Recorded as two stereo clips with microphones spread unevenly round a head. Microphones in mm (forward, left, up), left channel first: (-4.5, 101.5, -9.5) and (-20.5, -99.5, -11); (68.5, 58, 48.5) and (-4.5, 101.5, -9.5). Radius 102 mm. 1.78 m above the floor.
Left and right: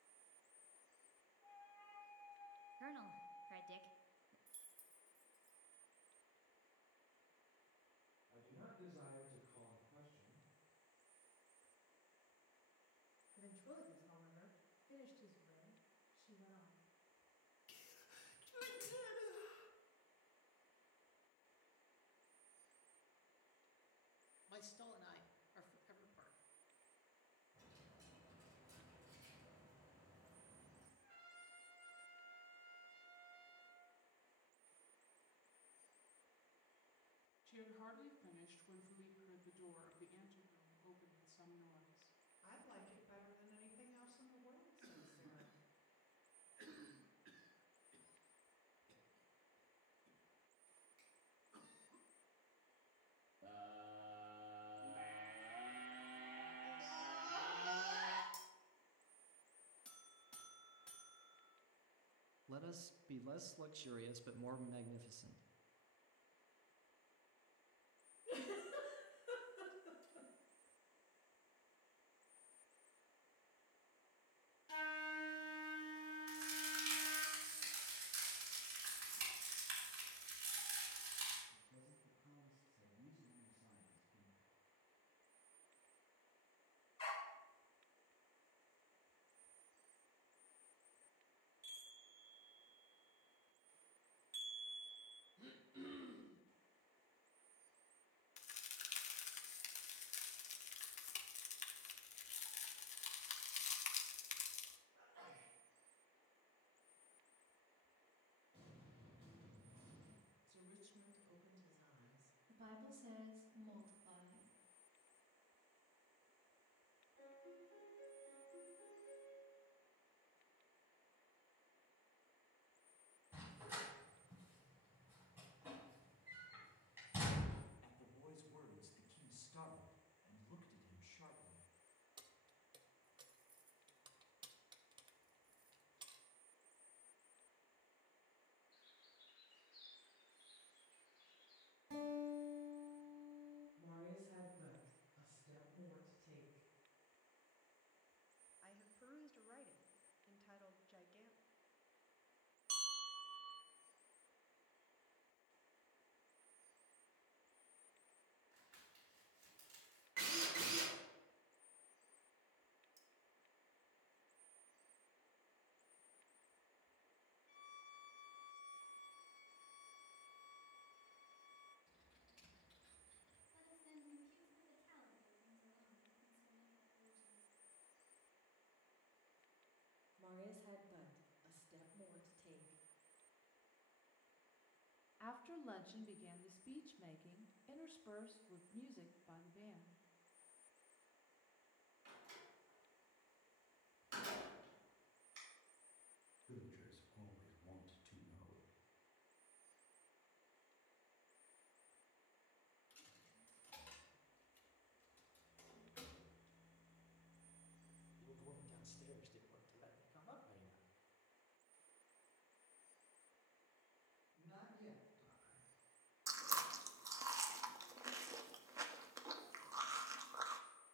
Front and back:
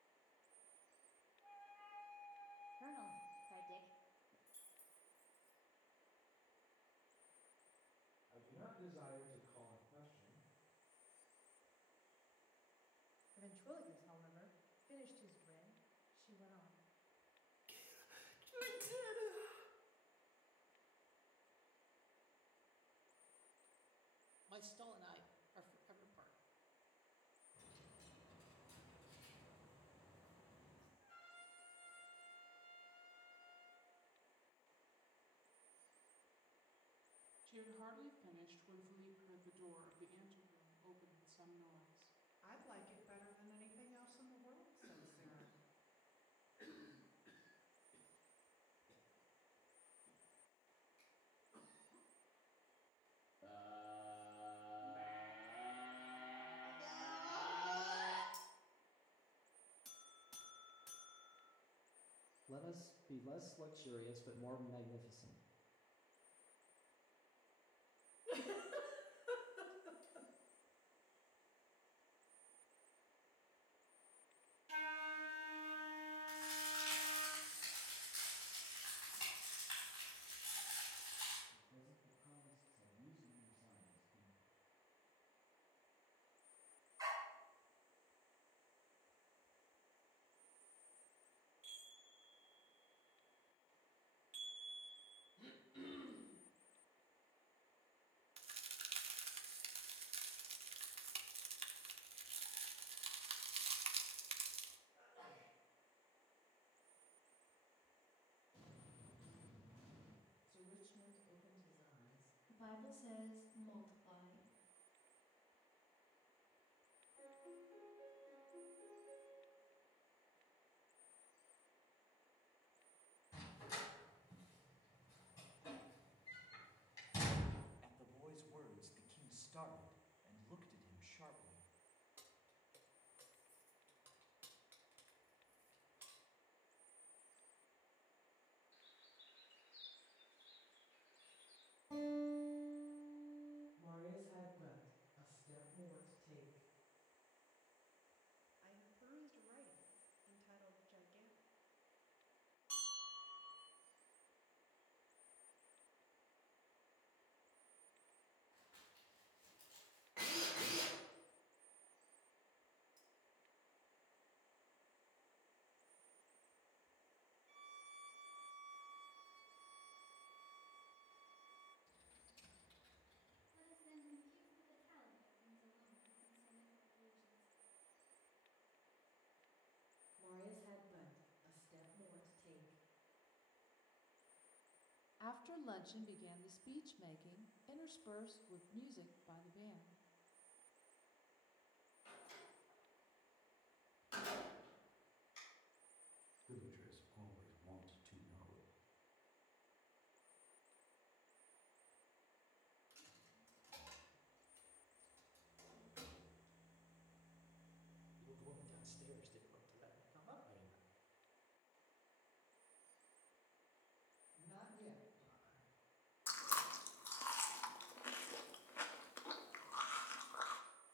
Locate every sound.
1.4 s a flute: 10° left, 1.3 m
2.8 s a woman speaking: 125° right, 0.6 m
4.5 s keys jangling: 55° right, 1.4 m
8.3 s a man speaking: 45° right, 4.5 m
13.4 s a woman speaking: 50° left, 2.0 m
17.7 s a sneeze: 70° left, 1.4 m
24.5 s a man speaking: 125° left, 0.9 m
27.5 s a dropped coin: 20° right, 3.5 m
31.0 s a trumpet: 45° right, 4 m
37.5 s a woman speaking: 110° left, 1.2 m
42.4 s a woman speaking: 30° left, 3 m
44.8 s a cough: 85° right, 1.4 m
51.0 s a finger snap: 75° right, 3.5 m
53.4 s a scream: 60° right, 0.7 m
58.3 s cutlery clinking: 50° right, 2.5 m
59.9 s a buzzer: 5° left, 1.3 m
62.5 s a man speaking: 80° right, 0.6 m
68.3 s a giggle: 30° left, 3 m
74.7 s a flute: 145° left, 1.2 m
76.3 s a crack: 110° right, 3.5 m
81.5 s a man speaking: 125° right, 3 m
87.0 s a dog barking: 70° left, 1.6 m
91.6 s a chime: 165° right, 1.8 m
95.4 s throat clearing: 25° right, 4.5 m
98.4 s a crack: 140° left, 0.9 m
105.0 s a sneeze: 90° right, 3.5 m
108.5 s an explosion: 30° right, 4.5 m
110.5 s a woman speaking: 85° right, 2 m
112.5 s a woman speaking: 45° right, 3 m
117.2 s a piano: 110° right, 4.5 m
123.3 s a dog barking: 15° right, 4 m
127.8 s a man speaking: 65° left, 2 m
132.2 s keys jangling: 70° right, 0.6 m
138.7 s a bird: 40° left, 3 m
141.9 s a guitar: 115° right, 4 m
143.8 s a woman speaking: 65° right, 4.5 m
148.6 s a woman speaking: 170° left, 0.8 m
152.7 s a bell: 95° right, 1.8 m
158.5 s crumpling: 100° right, 4.5 m
160.2 s a drill: 110° right, 2.5 m
163.0 s cutlery clinking: 120° right, 1.2 m
167.5 s a violin: 135° left, 0.5 m
171.9 s typing on a keyboard: 10° right, 4.5 m
173.5 s a woman speaking: 95° right, 3.5 m
180.2 s a woman speaking: 155° right, 1.8 m
185.2 s a woman speaking: straight ahead, 0.7 m
192.1 s a door slam: 60° right, 4 m
196.5 s a man speaking: 125° left, 2.5 m
202.9 s a dropped coin: 20° left, 1.2 m
208.2 s a man speaking: 145° left, 1.4 m
214.3 s a man speaking: 100° right, 4.5 m
216.3 s chewing: 20° right, 0.5 m